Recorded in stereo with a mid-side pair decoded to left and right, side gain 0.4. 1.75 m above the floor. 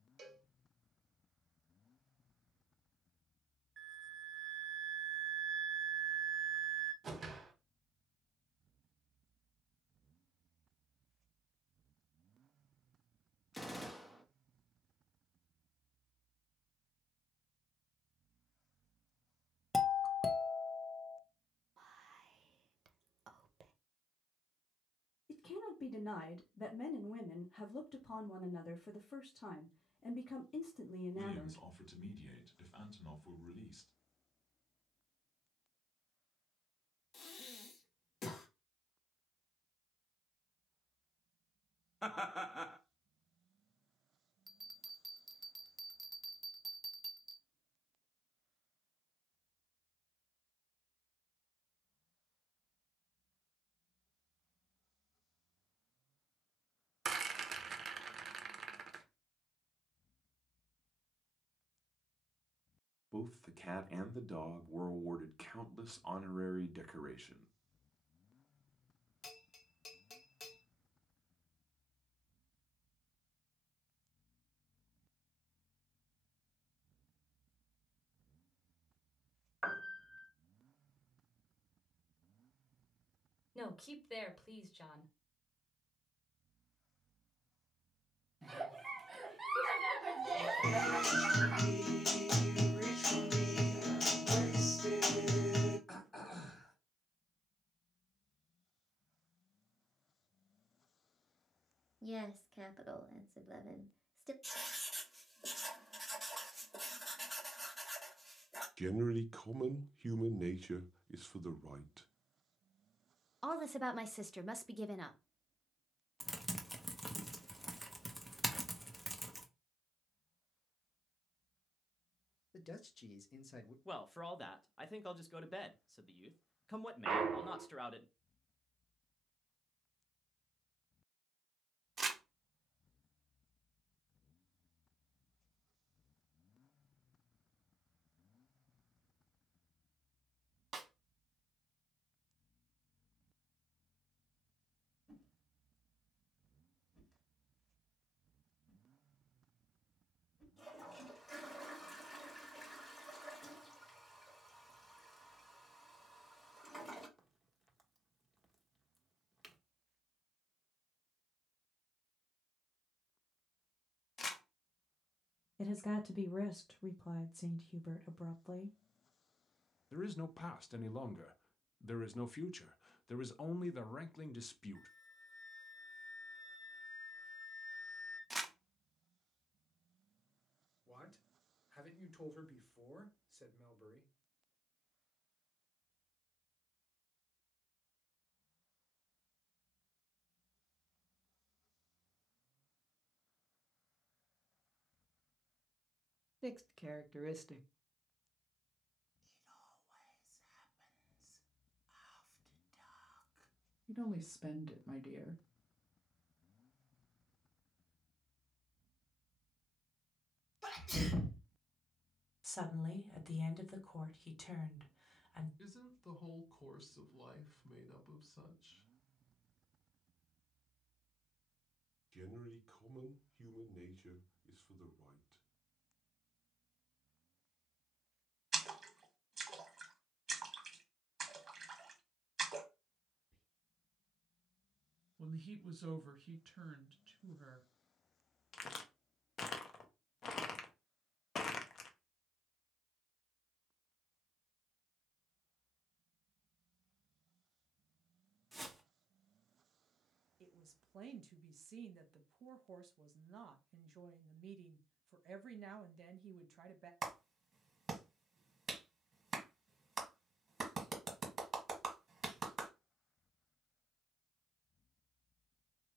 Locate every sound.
0.2 s a cowbell: 45° right, 1.0 m
3.8 s a flute: 40° right, 0.6 m
7.0 s a whoosh: 45° right, 1.1 m
13.5 s a gunshot: 15° left, 0.8 m
19.7 s a doorbell: 25° left, 0.6 m
21.8 s whispering: 60° right, 0.6 m
25.3 s a woman speaking: 50° left, 0.7 m
31.1 s a man speaking: 30° left, 1.4 m
37.1 s breathing: 60° left, 0.7 m
42.0 s laughter: 15° left, 0.9 m
44.5 s a bell: 5° right, 0.6 m
57.0 s a rattle: 45° right, 0.6 m
63.1 s a man speaking: straight ahead, 0.9 m
69.2 s a bell: 50° left, 0.9 m
79.6 s a piano: straight ahead, 1.2 m
83.5 s a woman speaking: 20° left, 1.3 m
88.4 s a giggle: 25° right, 0.7 m
90.6 s a guitar: 40° left, 0.9 m
95.9 s throat clearing: 30° left, 1.4 m
102.0 s a woman speaking: 5° left, 1.0 m
104.4 s writing: 5° left, 0.8 m
108.8 s a man speaking: 25° right, 0.5 m
113.4 s a woman speaking: 5° right, 0.6 m
116.2 s typing on a keyboard: straight ahead, 0.7 m
122.5 s a man speaking: 50° left, 0.5 m
123.8 s a man speaking: 15° left, 0.7 m
127.0 s a clunk: 60° right, 0.6 m
132.0 s crumpling: 30° right, 1.0 m
140.7 s a snare drum: 50° right, 1.0 m
145.1 s a whoosh: 15° left, 1.5 m
150.6 s a toilet flushing: 15° left, 1.3 m
157.2 s a crack: 10° right, 1.0 m
164.2 s crumpling: 45° left, 0.7 m
165.6 s a woman speaking: 20° left, 0.5 m
169.9 s a man speaking: 40° left, 0.5 m
174.8 s a flute: 25° right, 1.2 m
178.3 s crumpling: 5° right, 0.7 m
180.9 s a man speaking: 15° left, 1.3 m
196.4 s a man speaking: straight ahead, 0.7 m
199.2 s whispering: 5° left, 0.8 m
203.9 s a woman speaking: 10° left, 0.7 m
210.6 s a sneeze: 25° left, 1.6 m
212.4 s a woman speaking: 25° left, 1.4 m
215.6 s a woman speaking: 25° left, 1.5 m
222.1 s a man speaking: 40° right, 1.0 m
228.5 s a splash: 40° right, 1.3 m
233.3 s whispering: 15° left, 1.5 m
235.2 s a woman speaking: 45° right, 1.3 m
238.5 s a crack: 60° left, 0.6 m
248.5 s a whoosh: straight ahead, 0.8 m
250.4 s a woman speaking: 65° right, 0.7 m
257.0 s a clap: 40° right, 1.3 m